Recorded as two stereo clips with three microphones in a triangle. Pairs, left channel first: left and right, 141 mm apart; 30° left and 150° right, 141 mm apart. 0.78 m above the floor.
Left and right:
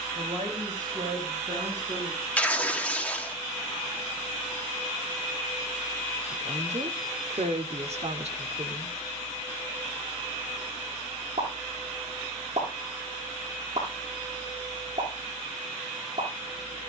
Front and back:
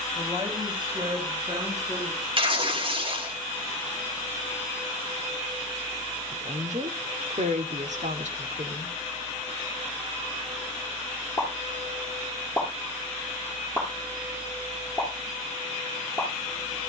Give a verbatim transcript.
The light is shed downstairs. Angels? Queried the astonished McQueen.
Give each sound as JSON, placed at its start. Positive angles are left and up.
{"t": 0.1, "sound": "a woman speaking", "azimuth_deg": -105, "distance_m": 5.0}
{"t": 2.4, "sound": "tearing paper", "azimuth_deg": 170, "distance_m": 1.9}
{"t": 6.3, "sound": "a woman speaking", "azimuth_deg": -125, "distance_m": 1.7}
{"t": 11.4, "sound": "a pop", "azimuth_deg": -70, "distance_m": 7.5}